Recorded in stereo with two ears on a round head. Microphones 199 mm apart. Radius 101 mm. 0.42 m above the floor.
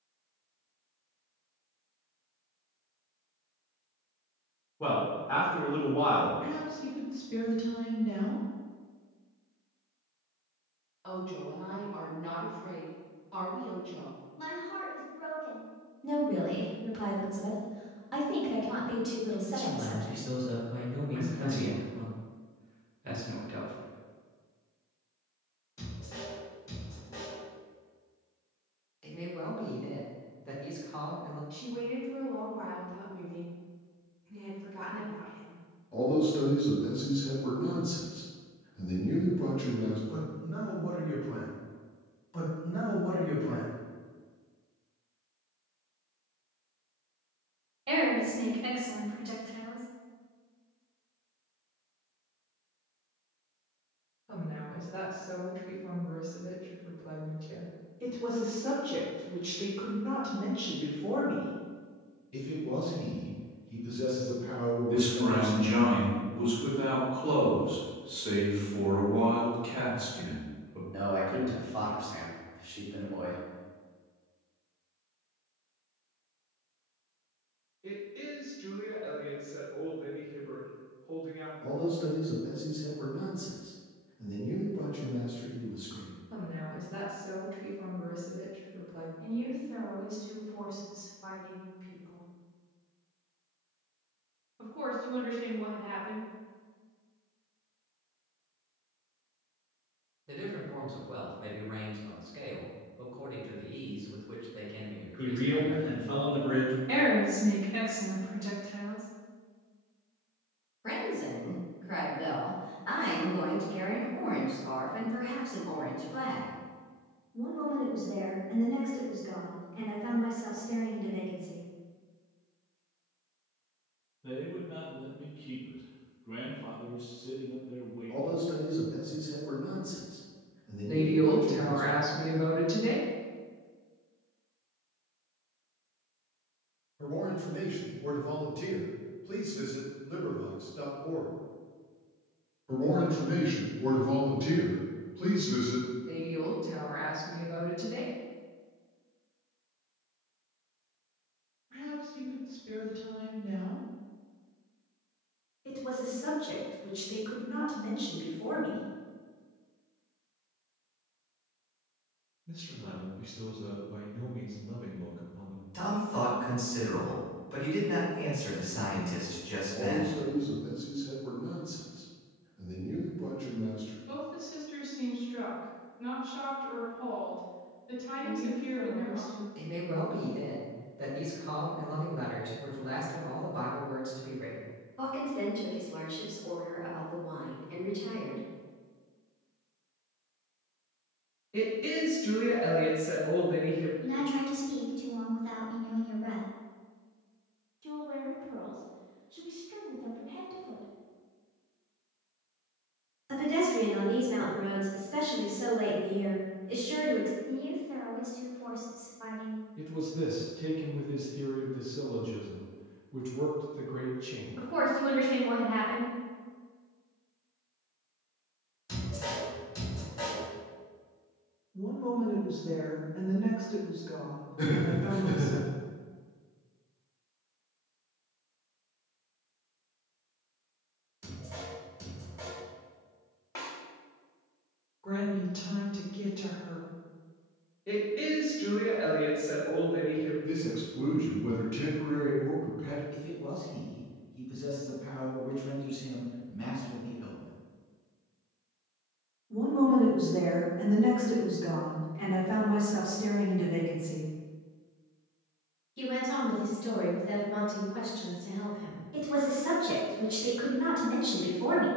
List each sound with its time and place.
4.8 s a man speaking: 10° left (ahead or behind), 0.8 m
6.4 s a woman speaking: 40° left (ahead or behind), 1.0 m
11.0 s a woman speaking: 5° left (ahead or behind), 1.7 m
14.4 s a woman speaking: 30° left (ahead or behind), 1.1 m
16.0 s a woman speaking: centre (ahead or behind), 1.0 m
19.5 s a man speaking: 40° right (ahead or behind), 1.0 m
21.1 s a man speaking: 35° right (ahead or behind), 1.1 m
25.8 s a man speaking: 15° left (ahead or behind), 0.8 m
29.0 s a man speaking: 5° left (ahead or behind), 0.8 m
31.5 s a woman speaking: centre (ahead or behind), 1.8 m
35.9 s a man speaking: 25° left (ahead or behind), 1.3 m
40.1 s a man speaking: 10° right (ahead or behind), 1.4 m
42.3 s a man speaking: 20° left (ahead or behind), 1.5 m
47.9 s a woman speaking: 25° right (ahead or behind), 1.4 m
54.3 s a woman speaking: 20° left (ahead or behind), 1.4 m
58.0 s a woman speaking: 10° right (ahead or behind), 1.5 m
62.3 s a man speaking: 30° left (ahead or behind), 1.8 m
64.9 s a man speaking: 25° right (ahead or behind), 1.0 m
70.9 s a man speaking: 15° right (ahead or behind), 1.3 m
77.8 s a woman speaking: 15° right (ahead or behind), 1.4 m
81.6 s a man speaking: 25° left (ahead or behind), 0.9 m
86.3 s a woman speaking: 25° right (ahead or behind), 0.9 m
89.2 s a woman speaking: 20° left (ahead or behind), 1.4 m
94.6 s a woman speaking: 25° right (ahead or behind), 0.8 m
100.3 s a man speaking: 15° right (ahead or behind), 1.0 m
105.2 s a man speaking: 20° left (ahead or behind), 0.8 m
106.9 s a woman speaking: 15° right (ahead or behind), 1.5 m
110.8 s a woman speaking: 15° left (ahead or behind), 1.0 m
117.3 s a woman speaking: 20° right (ahead or behind), 0.9 m
124.2 s a man speaking: 15° left (ahead or behind), 1.8 m
128.1 s a man speaking: 5° left (ahead or behind), 0.9 m
130.9 s a woman speaking: 20° left (ahead or behind), 0.8 m
137.0 s a man speaking: 30° left (ahead or behind), 1.6 m
142.7 s a man speaking: 10° right (ahead or behind), 1.3 m
146.0 s a woman speaking: 10° left (ahead or behind), 1.0 m
151.7 s a woman speaking: 35° right (ahead or behind), 1.1 m
155.7 s a woman speaking: 50° left (ahead or behind), 1.1 m
162.5 s a man speaking: 25° right (ahead or behind), 1.6 m
165.7 s a man speaking: 25° left (ahead or behind), 1.5 m
169.7 s a man speaking: 10° right (ahead or behind), 0.9 m
174.1 s a woman speaking: 40° left (ahead or behind), 1.9 m
178.2 s a woman speaking: centre (ahead or behind), 1.6 m
179.6 s a man speaking: 45° right (ahead or behind), 1.0 m
185.0 s a woman speaking: 5° right (ahead or behind), 1.3 m
191.5 s a woman speaking: 10° left (ahead or behind), 1.7 m
194.0 s a woman speaking: 25° right (ahead or behind), 1.4 m
197.8 s a woman speaking: 20° right (ahead or behind), 0.7 m
203.3 s a woman speaking: 25° right (ahead or behind), 1.1 m
207.4 s a woman speaking: 10° right (ahead or behind), 1.2 m
209.8 s a man speaking: 35° right (ahead or behind), 1.1 m
214.6 s a woman speaking: 5° right (ahead or behind), 1.2 m
218.9 s a man speaking: 20° left (ahead or behind), 1.5 m
221.7 s a woman speaking: 5° right (ahead or behind), 1.3 m
224.6 s laughter: 25° left (ahead or behind), 1.0 m
231.2 s a man speaking: 15° right (ahead or behind), 1.1 m
233.6 s a snare drum: 15° left (ahead or behind), 0.9 m
235.0 s a woman speaking: 20° left (ahead or behind), 1.0 m
237.9 s a woman speaking: 5° left (ahead or behind), 1.0 m
240.4 s a man speaking: 15° left (ahead or behind), 1.7 m
243.1 s a man speaking: 10° left (ahead or behind), 1.6 m
249.5 s a woman speaking: 25° left (ahead or behind), 0.9 m
256.0 s a woman speaking: 40° left (ahead or behind), 1.8 m
259.1 s a woman speaking: 20° right (ahead or behind), 1.6 m